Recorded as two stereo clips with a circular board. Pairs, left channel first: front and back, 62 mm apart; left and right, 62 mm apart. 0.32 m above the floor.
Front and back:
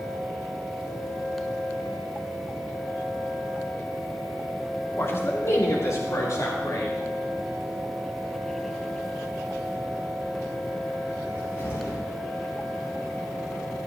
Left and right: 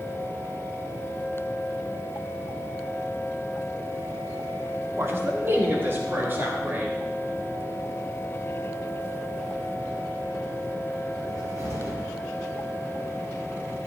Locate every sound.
5.0 s a man speaking: 50° right, 2.5 m; by 7.0 s 35° right, 5 m
11.3 s a cupboard door: 50° right, 5.5 m